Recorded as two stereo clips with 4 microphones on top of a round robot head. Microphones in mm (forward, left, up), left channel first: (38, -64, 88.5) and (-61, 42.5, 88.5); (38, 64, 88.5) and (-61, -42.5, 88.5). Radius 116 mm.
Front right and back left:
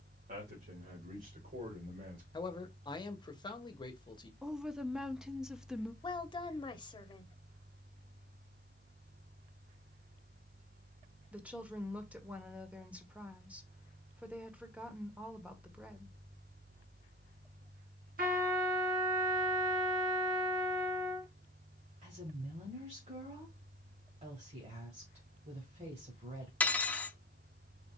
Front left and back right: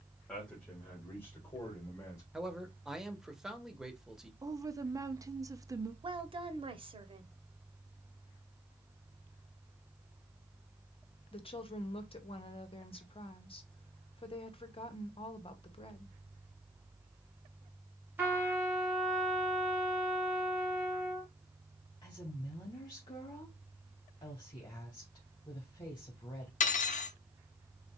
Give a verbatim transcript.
Atherton had reached a chord in the man's... However, I am profoundly grateful to you. Over the mountains of the moon. Well done, my servant. The children looked at one another in surprise, for they had forgotten all about the bread. As a milliner's girl? Elsie asked, with a face of red.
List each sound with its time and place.
0.3 s a man speaking: 130° left, 2.0 m; by 2.2 s 110° left, 3 m
2.3 s a man speaking: 50° right, 1.1 m
4.4 s a woman speaking: 145° right, 0.7 m
6.0 s a woman speaking: 95° right, 1.1 m
11.3 s a woman speaking: 60° left, 1.2 m
18.2 s a trumpet: 150° left, 2.5 m
22.0 s a woman speaking: 105° left, 2 m
26.6 s cutlery clinking: 30° left, 0.8 m